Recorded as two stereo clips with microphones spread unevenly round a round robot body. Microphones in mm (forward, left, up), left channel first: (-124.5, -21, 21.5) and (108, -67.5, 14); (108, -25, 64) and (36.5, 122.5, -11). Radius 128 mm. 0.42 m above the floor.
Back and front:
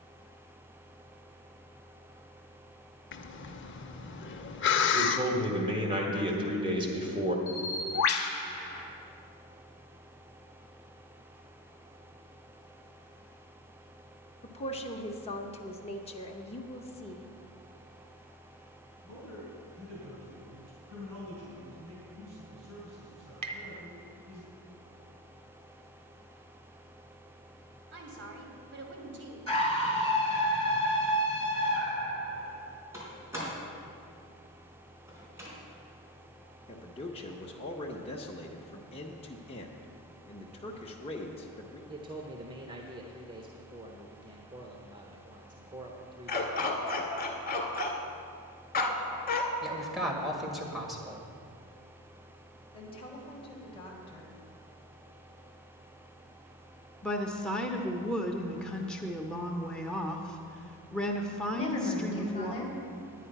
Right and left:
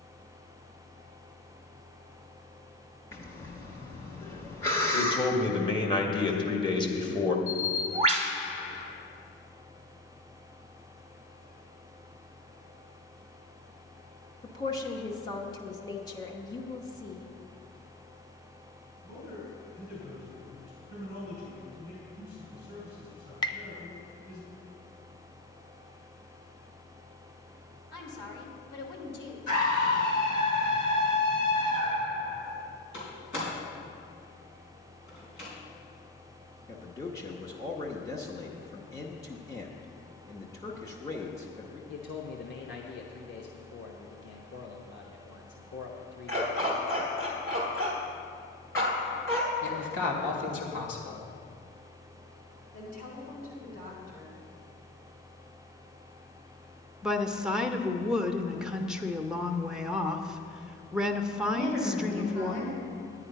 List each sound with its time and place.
3.1 s breathing: 155° right, 0.7 m
4.9 s a man speaking: 20° left, 1.3 m
7.5 s a bird: 140° left, 1.0 m
14.4 s a woman speaking: 160° right, 0.9 m
19.0 s a man speaking: 30° right, 4 m
23.4 s tapping: 5° left, 1.0 m
27.9 s a woman speaking: 45° right, 2.5 m
29.5 s a scream: 125° right, 3.5 m
32.9 s a door slam: 90° right, 4 m
36.7 s a man speaking: 175° right, 0.8 m
41.9 s a man speaking: 70° right, 0.9 m
46.3 s a dog barking: 140° right, 1.5 m
49.6 s a man speaking: 100° right, 2.0 m
52.7 s a woman speaking: 125° right, 2.5 m
57.0 s a woman speaking: 80° left, 0.8 m
61.5 s a woman speaking: 130° right, 3 m